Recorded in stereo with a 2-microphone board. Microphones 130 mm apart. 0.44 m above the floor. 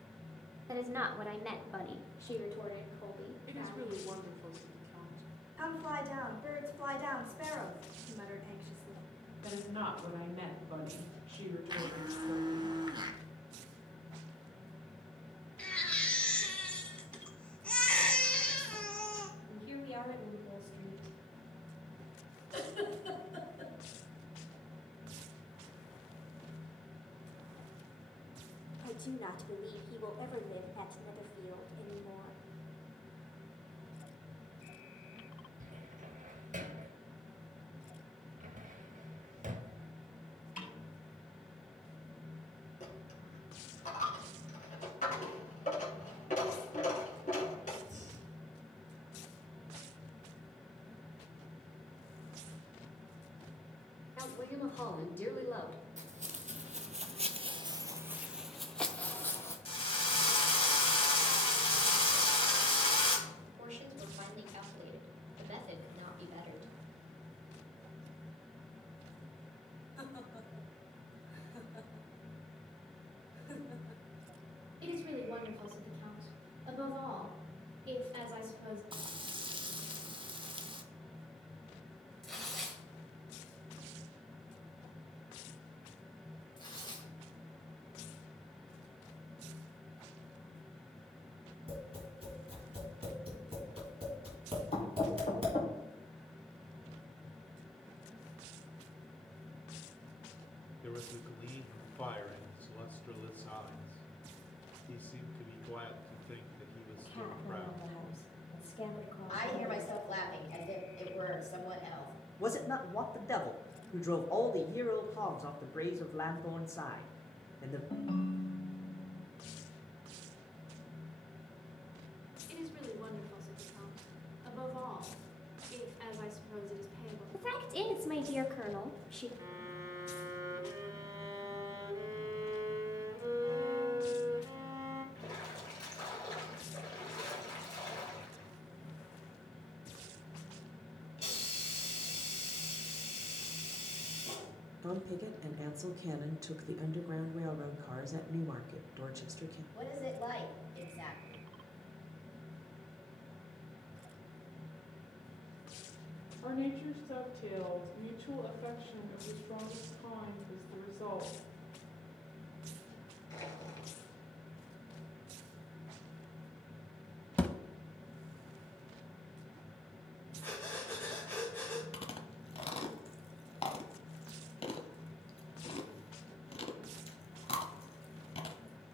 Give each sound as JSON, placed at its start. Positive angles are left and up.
{"t": 0.7, "sound": "a woman speaking", "side_deg": -25, "distance_m": 0.9}
{"t": 3.5, "sound": "a woman speaking", "side_deg": -20, "distance_m": 1.1}
{"t": 5.6, "sound": "a woman speaking", "side_deg": -10, "distance_m": 1.7}
{"t": 9.4, "sound": "a woman speaking", "side_deg": -45, "distance_m": 3.5}
{"t": 11.7, "sound": "a blender", "side_deg": -35, "distance_m": 0.7}
{"t": 15.6, "sound": "a baby crying", "side_deg": 10, "distance_m": 1.1}
{"t": 19.5, "sound": "a woman speaking", "side_deg": 45, "distance_m": 2.5}
{"t": 22.5, "sound": "a giggle", "side_deg": 80, "distance_m": 4.0}
{"t": 28.8, "sound": "a woman speaking", "side_deg": 35, "distance_m": 0.9}
{"t": 35.6, "sound": "a cupboard door", "side_deg": -80, "distance_m": 0.6}
{"t": 40.6, "sound": "a snare drum", "side_deg": 85, "distance_m": 4.0}
{"t": 42.8, "sound": "a dropped coin", "side_deg": 80, "distance_m": 2.0}
{"t": 47.9, "sound": "breathing", "side_deg": -70, "distance_m": 2.0}
{"t": 54.2, "sound": "a woman speaking", "side_deg": 15, "distance_m": 1.7}
{"t": 56.0, "sound": "footsteps", "side_deg": -70, "distance_m": 1.2}
{"t": 59.6, "sound": "a drill", "side_deg": 45, "distance_m": 1.8}
{"t": 63.3, "sound": "a woman speaking", "side_deg": -60, "distance_m": 1.8}
{"t": 70.0, "sound": "laughter", "side_deg": 25, "distance_m": 2.5}
{"t": 74.8, "sound": "a woman speaking", "side_deg": -40, "distance_m": 3.0}
{"t": 78.9, "sound": "frying", "side_deg": -40, "distance_m": 0.7}
{"t": 82.2, "sound": "tearing paper", "side_deg": 5, "distance_m": 2.0}
{"t": 86.6, "sound": "tearing paper", "side_deg": 35, "distance_m": 1.7}
{"t": 91.7, "sound": "tapping", "side_deg": -45, "distance_m": 2.5}
{"t": 94.7, "sound": "knocking", "side_deg": 70, "distance_m": 3.5}
{"t": 100.8, "sound": "a man speaking", "side_deg": 15, "distance_m": 1.0}
{"t": 107.0, "sound": "a woman speaking", "side_deg": 55, "distance_m": 2.5}
{"t": 109.3, "sound": "a woman speaking", "side_deg": 65, "distance_m": 3.5}
{"t": 112.4, "sound": "a man speaking", "side_deg": 25, "distance_m": 0.8}
{"t": 117.9, "sound": "a ringtone", "side_deg": 40, "distance_m": 0.9}
{"t": 122.5, "sound": "a woman speaking", "side_deg": -5, "distance_m": 1.8}
{"t": 127.3, "sound": "a woman speaking", "side_deg": 5, "distance_m": 0.9}
{"t": 129.4, "sound": "a violin", "side_deg": -25, "distance_m": 0.7}
{"t": 135.2, "sound": "a splash", "side_deg": 30, "distance_m": 2.5}
{"t": 141.2, "sound": "a hiss", "side_deg": 55, "distance_m": 1.7}
{"t": 144.8, "sound": "a woman speaking", "side_deg": -25, "distance_m": 0.8}
{"t": 149.7, "sound": "a woman speaking", "side_deg": 35, "distance_m": 3.0}
{"t": 156.4, "sound": "a woman speaking", "side_deg": 45, "distance_m": 1.1}
{"t": 163.3, "sound": "crushing", "side_deg": 30, "distance_m": 3.0}
{"t": 167.4, "sound": "a thud", "side_deg": 10, "distance_m": 0.6}
{"t": 170.4, "sound": "breathing", "side_deg": 15, "distance_m": 2.0}
{"t": 171.9, "sound": "chewing", "side_deg": 50, "distance_m": 0.8}